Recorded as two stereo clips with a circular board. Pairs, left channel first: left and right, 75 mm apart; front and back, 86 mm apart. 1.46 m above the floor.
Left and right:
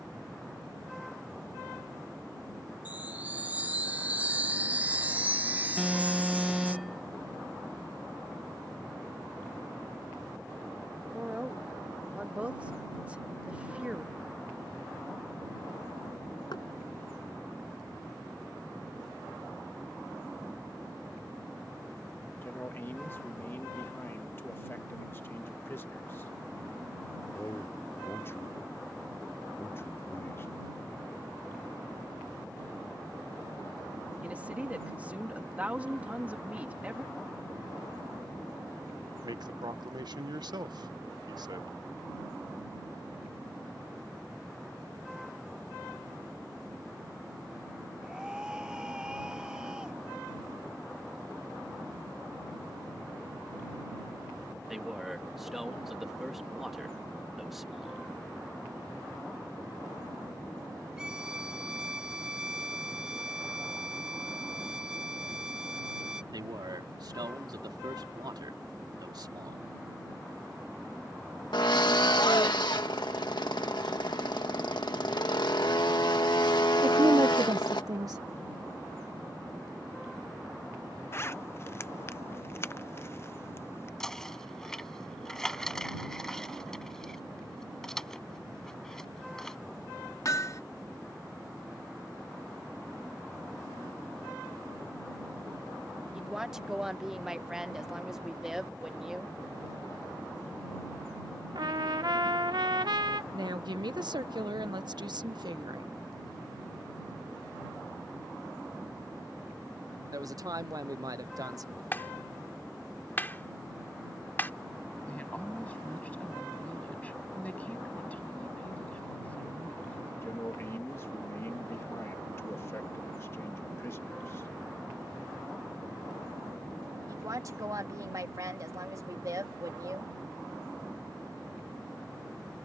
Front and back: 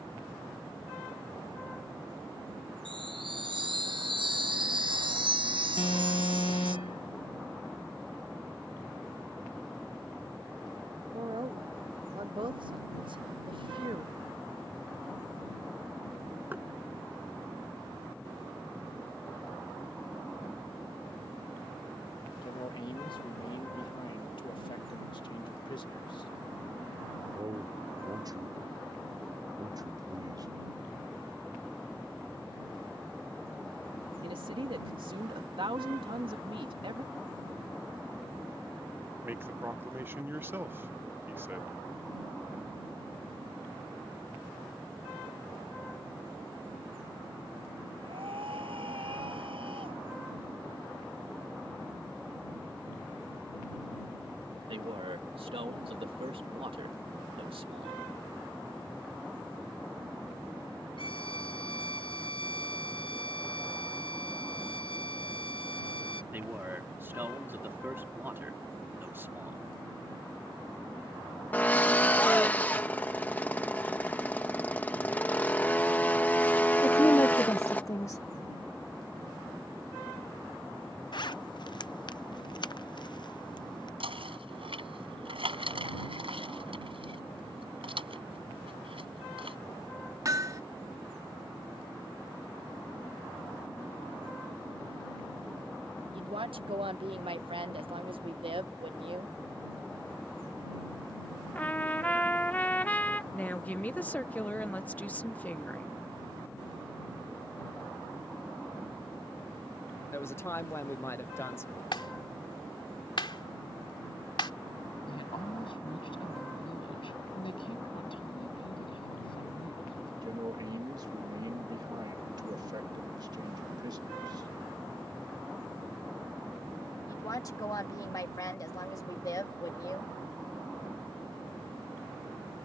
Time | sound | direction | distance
2.9 | a chime | 160° right | ?
5.8 | an alarm | straight ahead | ?
11.1 | a woman speaking | 165° right | ?
16.5 | knocking | 110° left | ?
22.4 | a man speaking | 30° left | ?
27.3 | a man speaking | 145° left | ?
34.2 | a woman speaking | 160° right | ?
39.2 | a man speaking | 115° right | ?
48.0 | a scream | 170° right | ?
54.7 | a man speaking | 175° right | ?
61.0 | a violin | 10° right | ?
66.3 | a man speaking | 115° right | ?
71.5 | a drill | 70° left | ?
76.8 | a woman speaking | 55° right | ?
81.1 | a zipper | 30° left | ?
84.0 | knocking | 175° left | ?
90.2 | hammering | 130° left | ?
96.1 | a woman speaking | 175° right | ?
101.5 | a trumpet | 70° right | ?
103.3 | a woman speaking | 70° right | ?
110.1 | a man speaking | 60° right | ?
111.9 | a clap | 25° left | ?
115.1 | a woman speaking | 20° left | ?
120.2 | a man speaking | 145° left | ?
127.1 | a woman speaking | 45° right | ?